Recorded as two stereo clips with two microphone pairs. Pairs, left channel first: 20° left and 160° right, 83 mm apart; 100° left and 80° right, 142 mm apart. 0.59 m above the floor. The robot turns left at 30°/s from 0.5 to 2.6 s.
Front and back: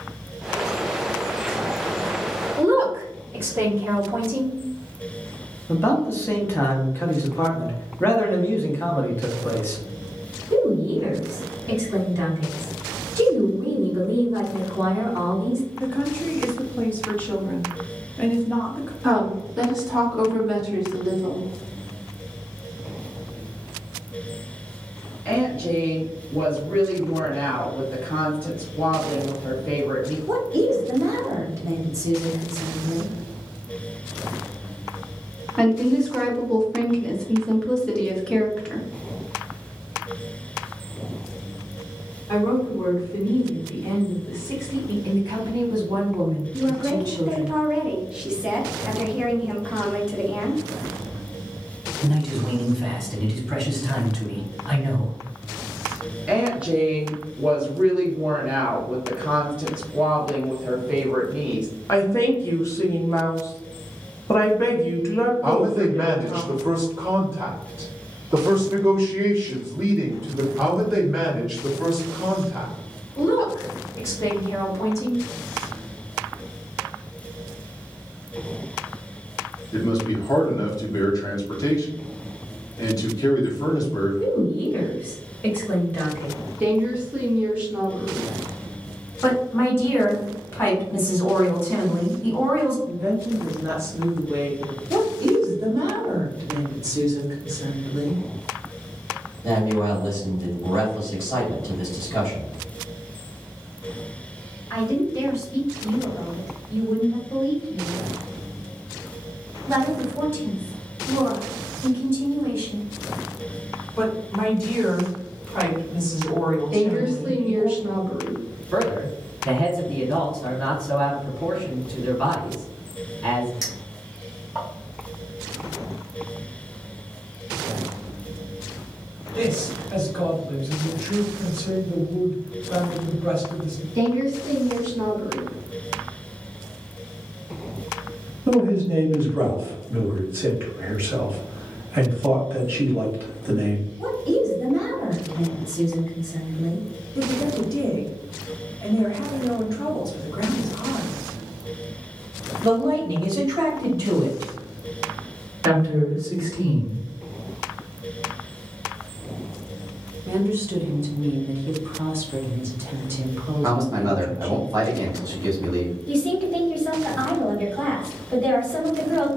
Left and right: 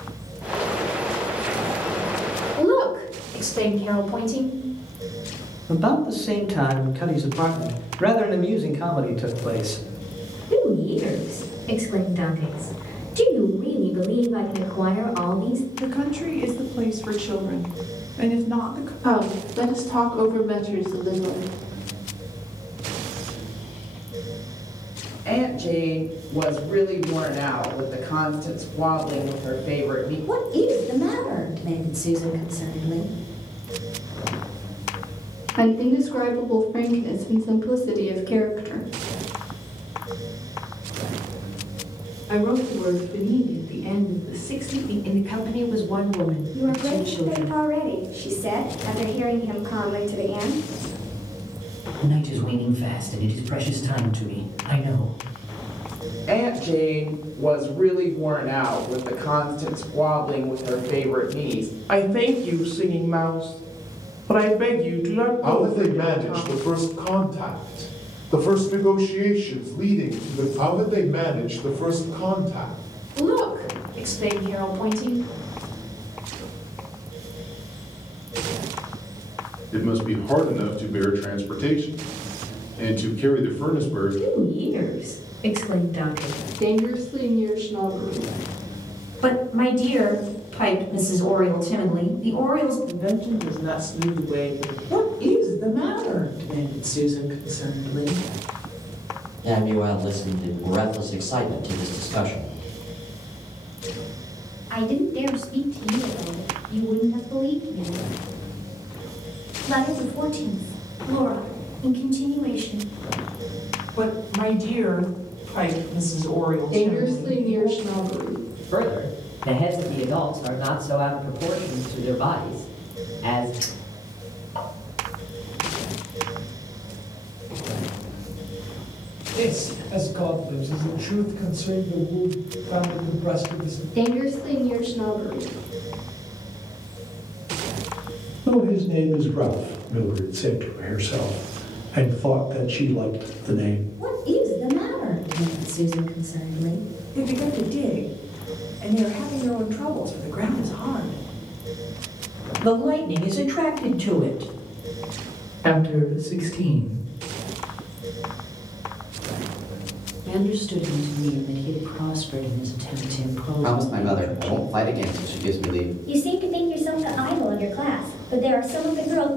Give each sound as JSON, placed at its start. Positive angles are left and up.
{"t": 2.6, "sound": "a woman speaking", "azimuth_deg": 150, "distance_m": 1.0}
{"t": 5.7, "sound": "a man speaking", "azimuth_deg": 10, "distance_m": 0.7}
{"t": 10.5, "sound": "a woman speaking", "azimuth_deg": 165, "distance_m": 1.5}
{"t": 15.8, "sound": "a woman speaking", "azimuth_deg": 0, "distance_m": 0.5}
{"t": 19.0, "sound": "a woman speaking", "azimuth_deg": 120, "distance_m": 1.2}
{"t": 25.2, "sound": "a woman speaking", "azimuth_deg": 60, "distance_m": 1.1}
{"t": 30.3, "sound": "a woman speaking", "azimuth_deg": -165, "distance_m": 0.8}
{"t": 35.6, "sound": "a woman speaking", "azimuth_deg": 90, "distance_m": 0.6}
{"t": 42.3, "sound": "a woman speaking", "azimuth_deg": 45, "distance_m": 1.4}
{"t": 45.0, "sound": "a woman speaking", "azimuth_deg": 175, "distance_m": 1.4}
{"t": 46.5, "sound": "a woman speaking", "azimuth_deg": -105, "distance_m": 0.6}
{"t": 52.0, "sound": "a man speaking", "azimuth_deg": -70, "distance_m": 1.1}
{"t": 56.3, "sound": "a woman speaking", "azimuth_deg": 145, "distance_m": 0.8}
{"t": 61.9, "sound": "a woman speaking", "azimuth_deg": 20, "distance_m": 0.6}
{"t": 65.4, "sound": "a man speaking", "azimuth_deg": 145, "distance_m": 1.0}
{"t": 70.6, "sound": "a man speaking", "azimuth_deg": -70, "distance_m": 1.1}
{"t": 73.2, "sound": "a woman speaking", "azimuth_deg": -10, "distance_m": 0.9}
{"t": 79.7, "sound": "a man speaking", "azimuth_deg": 30, "distance_m": 0.8}
{"t": 84.2, "sound": "a woman speaking", "azimuth_deg": 90, "distance_m": 1.4}
{"t": 86.6, "sound": "a woman speaking", "azimuth_deg": -105, "distance_m": 0.7}
{"t": 89.2, "sound": "a woman speaking", "azimuth_deg": 85, "distance_m": 1.4}
{"t": 92.9, "sound": "a woman speaking", "azimuth_deg": -155, "distance_m": 1.3}
{"t": 94.9, "sound": "a woman speaking", "azimuth_deg": 180, "distance_m": 1.1}
{"t": 99.4, "sound": "a man speaking", "azimuth_deg": 60, "distance_m": 1.6}
{"t": 104.7, "sound": "a woman speaking", "azimuth_deg": 40, "distance_m": 1.4}
{"t": 109.7, "sound": "a woman speaking", "azimuth_deg": 165, "distance_m": 1.3}
{"t": 114.0, "sound": "a woman speaking", "azimuth_deg": 100, "distance_m": 1.6}
{"t": 116.7, "sound": "a woman speaking", "azimuth_deg": -105, "distance_m": 0.9}
{"t": 118.7, "sound": "a man speaking", "azimuth_deg": 105, "distance_m": 1.9}
{"t": 123.6, "sound": "a clink", "azimuth_deg": 110, "distance_m": 1.2}
{"t": 129.3, "sound": "a man speaking", "azimuth_deg": 110, "distance_m": 1.7}
{"t": 133.9, "sound": "a woman speaking", "azimuth_deg": -175, "distance_m": 1.4}
{"t": 138.5, "sound": "a man speaking", "azimuth_deg": -130, "distance_m": 1.1}
{"t": 144.0, "sound": "a woman speaking", "azimuth_deg": 100, "distance_m": 1.6}
{"t": 147.2, "sound": "a woman speaking", "azimuth_deg": 25, "distance_m": 0.8}
{"t": 152.6, "sound": "a man speaking", "azimuth_deg": -155, "distance_m": 0.9}
{"t": 155.6, "sound": "a man speaking", "azimuth_deg": 160, "distance_m": 1.3}
{"t": 160.3, "sound": "a woman speaking", "azimuth_deg": -155, "distance_m": 0.7}
{"t": 163.6, "sound": "a man speaking", "azimuth_deg": -140, "distance_m": 0.9}
{"t": 166.1, "sound": "a woman speaking", "azimuth_deg": 95, "distance_m": 1.5}